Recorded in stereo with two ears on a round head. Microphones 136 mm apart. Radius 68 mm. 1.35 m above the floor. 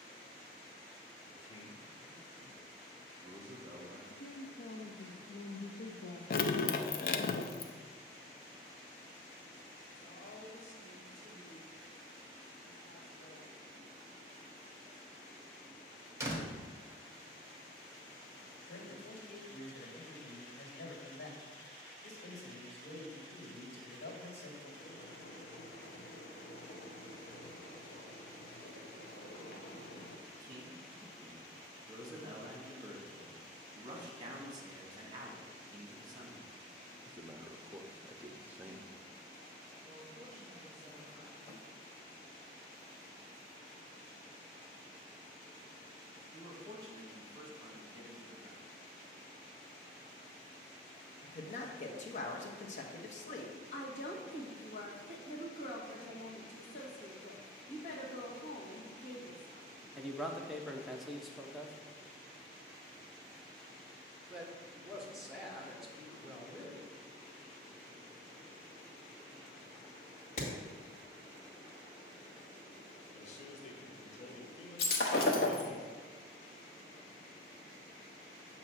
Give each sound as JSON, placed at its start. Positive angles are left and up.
{"t": 1.3, "sound": "a man speaking", "side_deg": 40, "distance_m": 1.3}
{"t": 4.1, "sound": "a woman speaking", "side_deg": 75, "distance_m": 0.8}
{"t": 6.3, "sound": "dripping", "side_deg": 60, "distance_m": 0.5}
{"t": 9.9, "sound": "a woman speaking", "side_deg": 45, "distance_m": 2.0}
{"t": 16.2, "sound": "a door slam", "side_deg": -20, "distance_m": 1.4}
{"t": 18.7, "sound": "a man speaking", "side_deg": 85, "distance_m": 2.0}
{"t": 24.8, "sound": "boiling", "side_deg": 65, "distance_m": 1.0}
{"t": 30.3, "sound": "a man speaking", "side_deg": -30, "distance_m": 1.8}
{"t": 37.0, "sound": "a man speaking", "side_deg": -10, "distance_m": 0.6}
{"t": 39.9, "sound": "a woman speaking", "side_deg": -25, "distance_m": 2.5}
{"t": 41.5, "sound": "a snare drum", "side_deg": 25, "distance_m": 1.3}
{"t": 46.3, "sound": "a man speaking", "side_deg": -25, "distance_m": 1.8}
{"t": 51.2, "sound": "a man speaking", "side_deg": 50, "distance_m": 1.1}
{"t": 53.7, "sound": "a woman speaking", "side_deg": 45, "distance_m": 1.9}
{"t": 60.0, "sound": "a man speaking", "side_deg": 0, "distance_m": 0.6}
{"t": 64.3, "sound": "a man speaking", "side_deg": 0, "distance_m": 1.7}
{"t": 70.4, "sound": "hammering", "side_deg": 50, "distance_m": 2.0}
{"t": 73.1, "sound": "a man speaking", "side_deg": 45, "distance_m": 0.9}
{"t": 74.8, "sound": "breaking glass", "side_deg": 65, "distance_m": 1.2}